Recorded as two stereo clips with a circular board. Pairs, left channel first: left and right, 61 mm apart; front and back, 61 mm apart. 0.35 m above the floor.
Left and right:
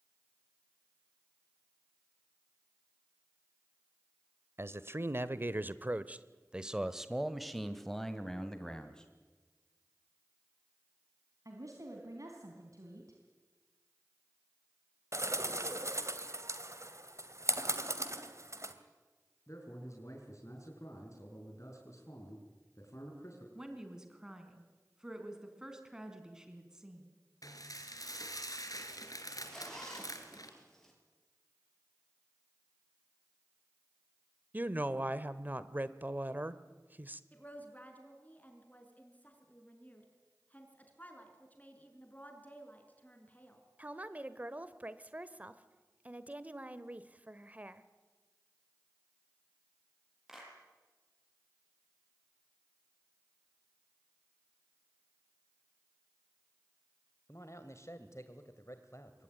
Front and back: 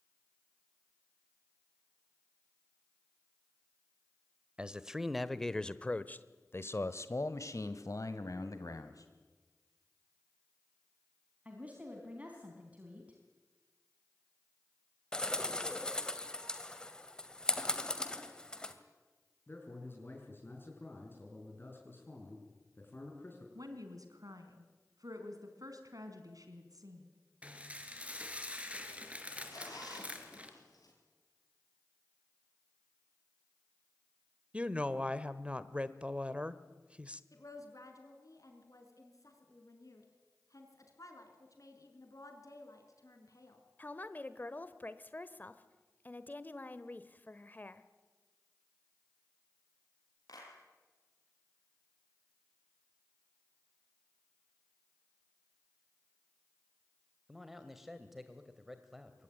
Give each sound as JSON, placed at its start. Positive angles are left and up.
{"t": 4.6, "sound": "a man speaking", "azimuth_deg": -110, "distance_m": 1.3}
{"t": 11.4, "sound": "a woman speaking", "azimuth_deg": -115, "distance_m": 3.5}
{"t": 15.1, "sound": "a bird", "azimuth_deg": -75, "distance_m": 2.0}
{"t": 19.5, "sound": "a man speaking", "azimuth_deg": 55, "distance_m": 5.0}
{"t": 23.6, "sound": "a woman speaking", "azimuth_deg": -170, "distance_m": 4.0}
{"t": 27.4, "sound": "dishes clattering", "azimuth_deg": 110, "distance_m": 3.5}
{"t": 29.5, "sound": "a zipper", "azimuth_deg": 5, "distance_m": 7.0}
{"t": 34.5, "sound": "a woman speaking", "azimuth_deg": -125, "distance_m": 1.2}
{"t": 37.3, "sound": "a woman speaking", "azimuth_deg": 25, "distance_m": 5.5}
{"t": 43.8, "sound": "a woman speaking", "azimuth_deg": -40, "distance_m": 1.2}
{"t": 50.3, "sound": "a clap", "azimuth_deg": -5, "distance_m": 8.0}
{"t": 57.3, "sound": "a man speaking", "azimuth_deg": 95, "distance_m": 1.8}